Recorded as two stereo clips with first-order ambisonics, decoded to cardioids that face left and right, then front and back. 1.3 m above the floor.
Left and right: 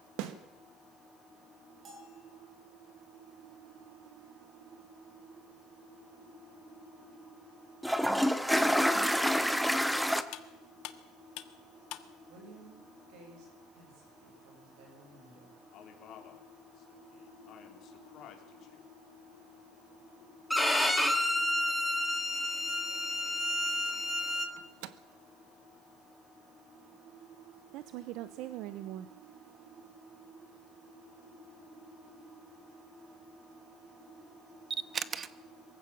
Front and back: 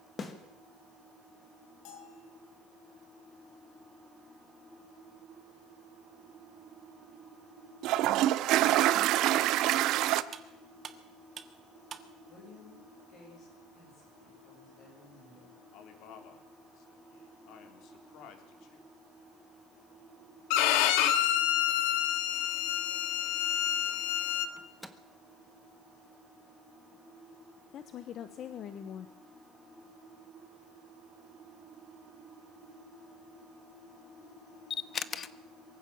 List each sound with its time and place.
0.2 s a snare drum: 70° right, 2.0 m
1.9 s a bell: 25° right, 5 m
7.8 s a toilet flushing: straight behind, 0.8 m
10.3 s cutlery clinking: 115° left, 1.4 m
12.3 s a woman speaking: 65° right, 8 m
15.7 s a man speaking: 40° left, 3.5 m
20.5 s a violin: straight ahead, 1.8 m
24.6 s a microwave: 90° right, 1.0 m
27.7 s a woman speaking: 55° right, 1.0 m
34.7 s a camera shutter: 40° right, 0.7 m